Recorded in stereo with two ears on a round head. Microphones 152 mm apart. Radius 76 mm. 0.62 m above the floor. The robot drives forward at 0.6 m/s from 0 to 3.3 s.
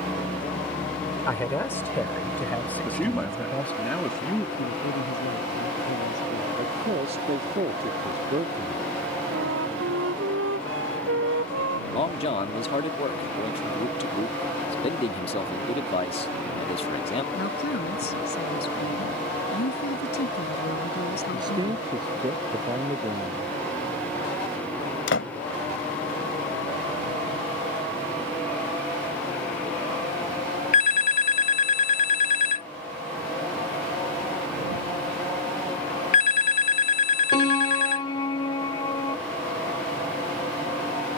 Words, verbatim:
I had asked Harry to have sixty miles an hour. Now if you were holding his leg, of course they thought it was broken. Long John was hard at work, going from group to group, spending himself in good advice, and as for example. Now Clarence, said Miss Brady, you feed the teacup of your girls' house. Still was kept upon the ground.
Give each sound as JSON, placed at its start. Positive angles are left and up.
{"t": 1.3, "sound": "a man speaking", "side_deg": 15}
{"t": 2.8, "sound": "a man speaking", "side_deg": 10}
{"t": 4.6, "sound": "a man speaking", "side_deg": 80}
{"t": 6.6, "sound": "a man speaking", "side_deg": -40}
{"t": 9.3, "sound": "a flute", "side_deg": -85}
{"t": 11.9, "sound": "a man speaking", "side_deg": 35}
{"t": 17.3, "sound": "a woman speaking", "side_deg": 65}
{"t": 21.3, "sound": "a man speaking", "side_deg": -25}
{"t": 25.1, "sound": "a door slam", "side_deg": 80}
{"t": 30.7, "sound": "a phone ringing", "side_deg": 45}
{"t": 37.3, "sound": "a piano", "side_deg": 30}